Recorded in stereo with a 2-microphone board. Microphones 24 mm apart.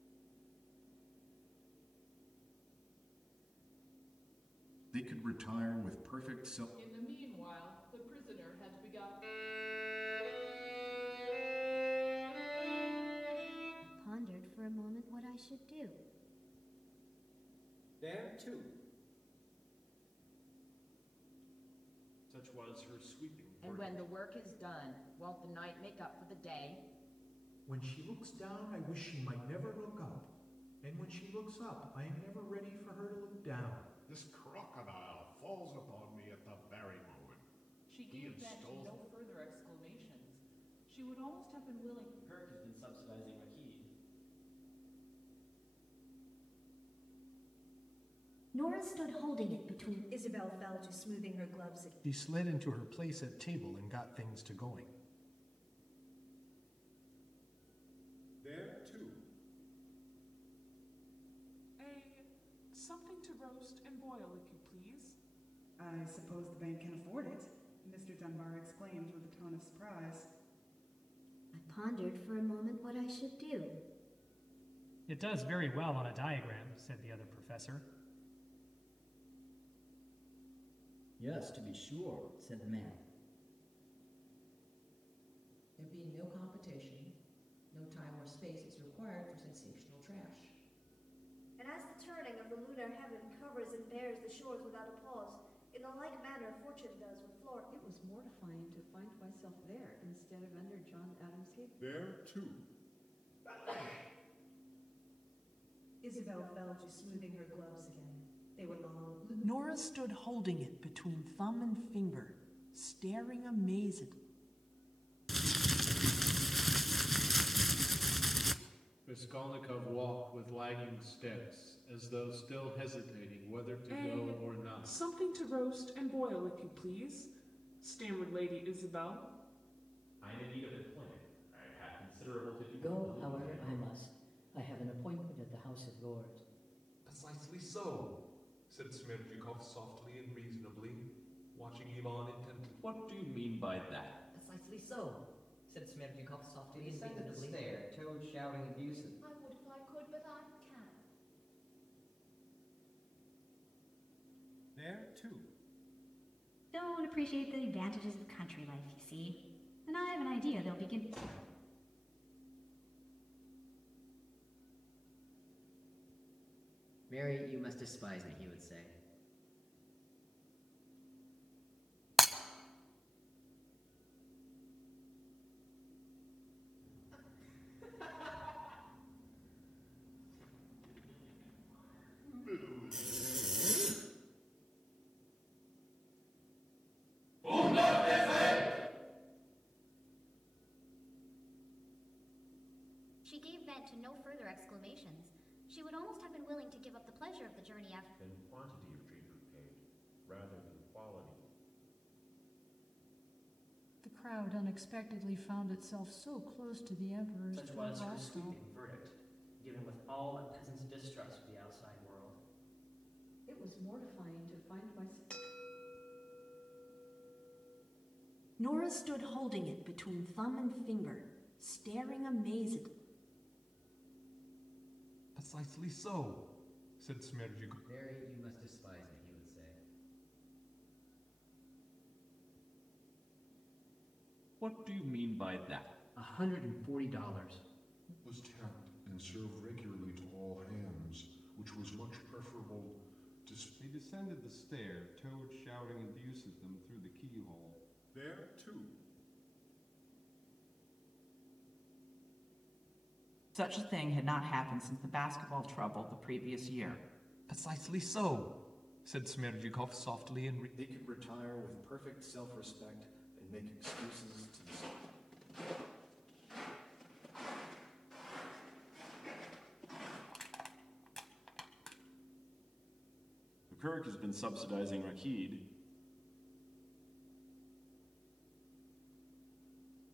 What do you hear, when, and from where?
4.9 s a man speaking: 35° right (ahead or behind), 2.5 m
6.8 s a woman speaking: 65° left (ahead or behind), 6 m
9.2 s a violin: 10° left (ahead or behind), 4 m
13.8 s a woman speaking: 25° right (ahead or behind), 1.1 m
18.0 s a man speaking: 25° left (ahead or behind), 6 m
22.3 s a man speaking: 40° left (ahead or behind), 3.5 m
23.6 s a woman speaking: 60° left (ahead or behind), 2.0 m
27.7 s a man speaking: 45° left (ahead or behind), 3 m
34.1 s a man speaking: 70° left (ahead or behind), 4 m
37.9 s a woman speaking: 20° left (ahead or behind), 8 m
42.2 s a man speaking: 75° left (ahead or behind), 7.5 m
48.5 s a woman speaking: 30° left (ahead or behind), 1.8 m
50.1 s a woman speaking: 10° left (ahead or behind), 4 m
52.0 s a man speaking: 25° left (ahead or behind), 1.1 m
58.4 s a man speaking: 10° left (ahead or behind), 4 m
61.8 s a woman speaking: 20° left (ahead or behind), 1.6 m
65.8 s a woman speaking: 5° left (ahead or behind), 3 m
71.5 s a woman speaking: 15° left (ahead or behind), 3 m
75.1 s a man speaking: 10° left (ahead or behind), 1.2 m
81.2 s a man speaking: 15° right (ahead or behind), 6.5 m
85.8 s a woman speaking: centre (ahead or behind), 9 m
91.6 s a woman speaking: 45° left (ahead or behind), 5 m
97.7 s a woman speaking: 40° left (ahead or behind), 5.5 m
101.8 s a man speaking: 60° left (ahead or behind), 3 m
103.5 s a sneeze: 75° left (ahead or behind), 8 m
106.0 s a woman speaking: 10° left (ahead or behind), 5.5 m
109.4 s a woman speaking: 10° right (ahead or behind), 1.0 m
115.3 s crumpling: 5° left (ahead or behind), 0.6 m
119.1 s a man speaking: 25° left (ahead or behind), 3.5 m
123.9 s a woman speaking: 20° left (ahead or behind), 3 m
130.2 s a man speaking: 80° left, 8.5 m
132.8 s a man speaking: 75° left (ahead or behind), 4 m
137.1 s a man speaking: 15° left (ahead or behind), 7.5 m
142.8 s a man speaking: 35° left (ahead or behind), 5.5 m
144.3 s a man speaking: 60° left (ahead or behind), 5 m
146.7 s a man speaking: 50° left (ahead or behind), 8.5 m
149.2 s a woman speaking: 35° left (ahead or behind), 9 m
154.8 s a man speaking: 10° right (ahead or behind), 1.0 m
156.7 s a woman speaking: 40° left (ahead or behind), 1.9 m
161.1 s a gunshot: 30° left (ahead or behind), 4 m
167.1 s a man speaking: 15° left (ahead or behind), 2.5 m
172.2 s breaking glass: centre (ahead or behind), 0.7 m
176.8 s laughter: 30° left (ahead or behind), 5 m
182.9 s a zipper: 20° right (ahead or behind), 2.5 m
187.4 s a shout: 5° left (ahead or behind), 1.3 m
193.2 s a woman speaking: 30° right (ahead or behind), 2 m
198.2 s a man speaking: 10° left (ahead or behind), 8 m
204.0 s a woman speaking: centre (ahead or behind), 0.9 m
207.5 s a man speaking: 15° left (ahead or behind), 7.5 m
213.5 s a woman speaking: 75° left (ahead or behind), 8.5 m
215.3 s a bell: 45° left (ahead or behind), 2 m
218.6 s a woman speaking: 20° left (ahead or behind), 2 m
225.4 s a man speaking: 20° left (ahead or behind), 1.1 m
227.9 s a man speaking: 15° right (ahead or behind), 4 m
234.6 s a man speaking: 30° right (ahead or behind), 1.2 m
236.2 s a man speaking: 55° left (ahead or behind), 2.5 m
238.2 s a man speaking: 25° left (ahead or behind), 6 m
243.8 s a man speaking: 15° left (ahead or behind), 1.3 m
248.1 s a man speaking: 45° left (ahead or behind), 2.5 m
253.6 s a woman speaking: 5° right (ahead or behind), 1.6 m
257.5 s a man speaking: 20° right (ahead or behind), 1.0 m
260.8 s a man speaking: 15° left (ahead or behind), 5 m
263.8 s footsteps: 30° left (ahead or behind), 6.5 m; by 270.2 s 20° left (ahead or behind), 10 m
270.3 s crushing: 25° left (ahead or behind), 0.9 m
273.7 s a man speaking: 25° right (ahead or behind), 1.4 m